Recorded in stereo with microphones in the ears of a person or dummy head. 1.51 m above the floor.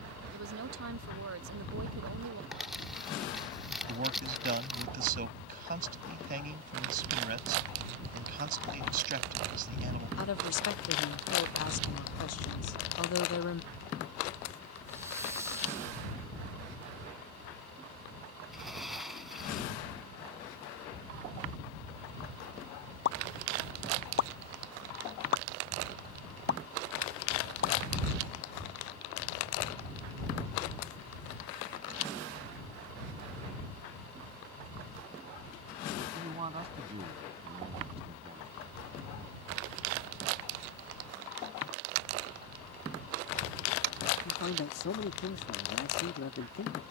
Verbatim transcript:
There was no time for words, and the boy could only look. The work is done with the silk constantly hanging from the spinnerets and constantly distracted as the animal. Out of respect for him, Philip asked more questions, although there were... I find out so many things from you that I seem to have been thinking.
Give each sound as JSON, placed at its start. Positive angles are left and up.
{"t": 0.3, "sound": "a woman speaking", "side_deg": -80}
{"t": 2.5, "sound": "crumpling", "side_deg": -5}
{"t": 3.9, "sound": "a man speaking", "side_deg": -55}
{"t": 10.2, "sound": "a woman speaking", "side_deg": 80}
{"t": 14.9, "sound": "a hiss", "side_deg": -10}
{"t": 18.5, "sound": "a sliding door", "side_deg": -5}
{"t": 23.1, "sound": "a pop", "side_deg": 55}
{"t": 36.0, "sound": "a man speaking", "side_deg": -30}
{"t": 42.0, "sound": "tapping", "side_deg": -65}
{"t": 44.2, "sound": "a man speaking", "side_deg": 65}